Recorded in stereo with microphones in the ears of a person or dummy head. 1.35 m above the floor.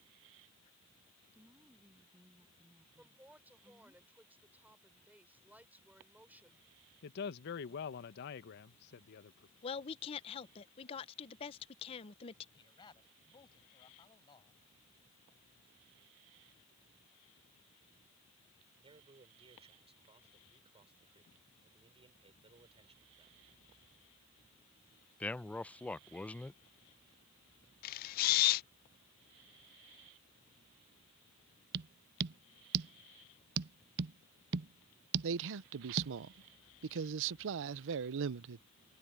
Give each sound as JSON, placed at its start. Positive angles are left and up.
{"t": 1.3, "sound": "a woman speaking", "side_deg": -10}
{"t": 3.0, "sound": "a woman speaking", "side_deg": -10}
{"t": 7.0, "sound": "a man speaking", "side_deg": 55}
{"t": 9.6, "sound": "a woman speaking", "side_deg": 30}
{"t": 12.6, "sound": "a man speaking", "side_deg": 25}
{"t": 18.8, "sound": "a man speaking", "side_deg": -25}
{"t": 25.2, "sound": "a man speaking", "side_deg": 10}
{"t": 27.8, "sound": "a camera shutter", "side_deg": 50}
{"t": 31.7, "sound": "tapping", "side_deg": -55}
{"t": 35.2, "sound": "a man speaking", "side_deg": -65}